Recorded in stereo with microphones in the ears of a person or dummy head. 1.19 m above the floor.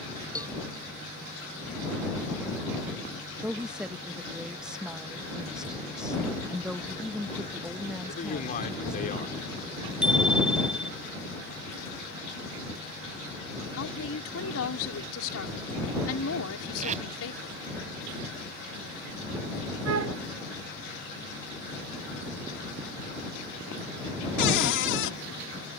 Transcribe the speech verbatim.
Though he said it with a grave smile of earnestness, and though he even put the old man's hand... Do you mind who they are? I'll pay you twenty dollars a week to start with, and more if you serve me faithfully.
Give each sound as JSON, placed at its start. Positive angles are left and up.
{"t": 0.3, "sound": "a cowbell", "side_deg": -15}
{"t": 3.4, "sound": "a woman speaking", "side_deg": 0}
{"t": 8.0, "sound": "a man speaking", "side_deg": 45}
{"t": 10.0, "sound": "a bicycle bell", "side_deg": 0}
{"t": 13.8, "sound": "a woman speaking", "side_deg": 75}
{"t": 16.8, "sound": "tape being pulled", "side_deg": -45}
{"t": 19.9, "sound": "a flute", "side_deg": -75}
{"t": 24.4, "sound": "a cupboard door", "side_deg": 65}